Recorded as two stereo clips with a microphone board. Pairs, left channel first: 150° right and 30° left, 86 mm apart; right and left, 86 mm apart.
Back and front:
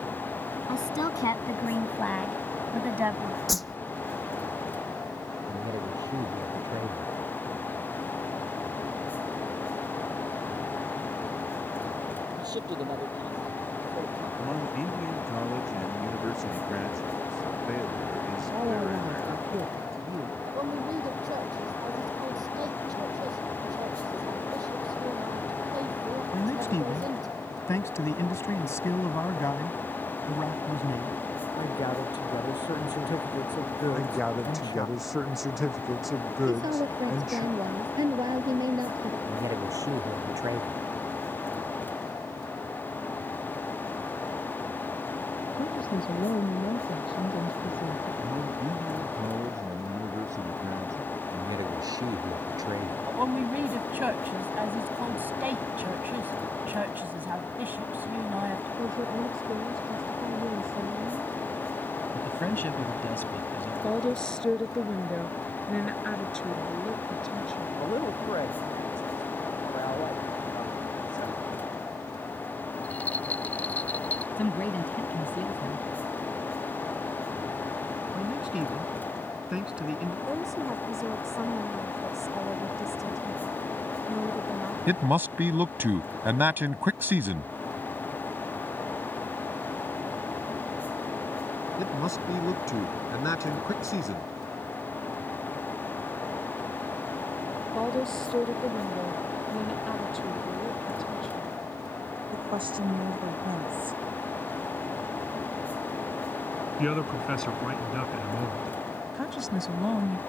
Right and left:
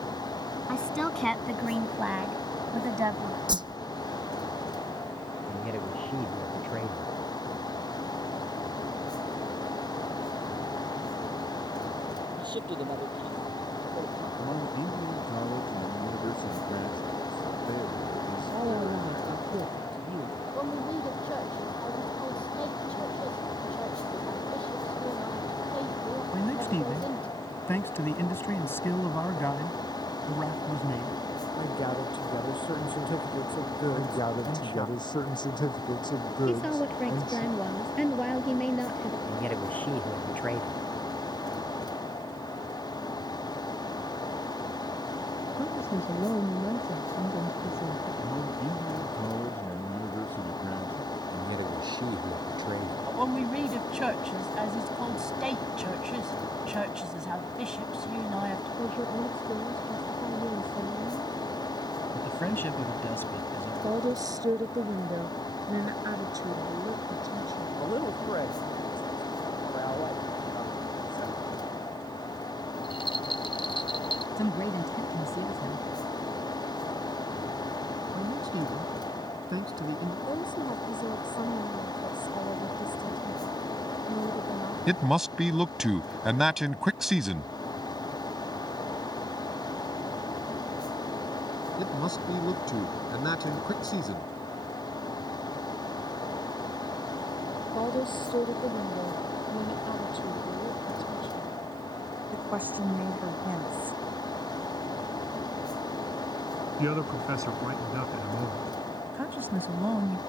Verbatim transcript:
I still kept the green flag with a dove roof. And yet it was huge like the trailer. Shifted another piece. Among Indian college and university graduates, failure is all around are important to you. When we read of churches, I was told state churches and churches are The next evening, thanks to the industry and skill of our guide, the raft was made. I gathered together certain certificates of goods. I gathered and together shop. certain certificates of goods. He saw what Frank's plan was, and while he may not have... And yet it was she who betrayed him. Consciousness alone knows that something's specific. Among Indian college and university graduates. And yet it was she who betrayed him. When we read of churches, as is called state churches, churches as have bishops, you and I have told your own experience testify you in some way. But the friendship of a despot is a... Baldus stood at the window in an attitude of alert attention. A little threat. Some great intent conceals him. The next evening, thanks to the... Those who have preserved some memory of this, however distant, know that the map... It must be looked to, and that in quick season. It must be looked to, and that in quick season. Baldus stood at the window in an attitude of alert attention. The question made by Hence. The other professor brightened up in a moment. Consciousness alone, you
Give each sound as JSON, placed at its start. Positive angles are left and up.
{"t": 0.7, "sound": "a woman speaking", "azimuth_deg": -165}
{"t": 3.5, "sound": "a whoosh", "azimuth_deg": 120}
{"t": 5.5, "sound": "a man speaking", "azimuth_deg": -10}
{"t": 12.4, "sound": "a man speaking", "azimuth_deg": 65}
{"t": 14.4, "sound": "a man speaking", "azimuth_deg": -65}
{"t": 18.5, "sound": "a man speaking", "azimuth_deg": 75}
{"t": 20.4, "sound": "a woman speaking", "azimuth_deg": -15}
{"t": 26.3, "sound": "a man speaking", "azimuth_deg": -125}
{"t": 31.5, "sound": "a man speaking", "azimuth_deg": -115}
{"t": 33.9, "sound": "a man speaking", "azimuth_deg": -60}
{"t": 36.5, "sound": "a woman speaking", "azimuth_deg": -5}
{"t": 39.3, "sound": "a man speaking", "azimuth_deg": -15}
{"t": 45.5, "sound": "a woman speaking", "azimuth_deg": -150}
{"t": 48.2, "sound": "a man speaking", "azimuth_deg": -25}
{"t": 51.3, "sound": "a man speaking", "azimuth_deg": 65}
{"t": 53.1, "sound": "a woman speaking", "azimuth_deg": 20}
{"t": 58.8, "sound": "a woman speaking", "azimuth_deg": -15}
{"t": 62.1, "sound": "a man speaking", "azimuth_deg": -115}
{"t": 63.8, "sound": "a woman speaking", "azimuth_deg": 130}
{"t": 67.8, "sound": "a woman speaking", "azimuth_deg": -120}
{"t": 72.7, "sound": "a rattle", "azimuth_deg": -80}
{"t": 74.4, "sound": "a man speaking", "azimuth_deg": -95}
{"t": 78.1, "sound": "a man speaking", "azimuth_deg": 105}
{"t": 80.3, "sound": "a woman speaking", "azimuth_deg": -60}
{"t": 84.9, "sound": "a man speaking", "azimuth_deg": 15}
{"t": 91.8, "sound": "a man speaking", "azimuth_deg": -105}
{"t": 97.8, "sound": "a woman speaking", "azimuth_deg": -65}
{"t": 102.3, "sound": "a woman speaking", "azimuth_deg": 20}
{"t": 106.8, "sound": "a man speaking", "azimuth_deg": 130}
{"t": 109.1, "sound": "a woman speaking", "azimuth_deg": 110}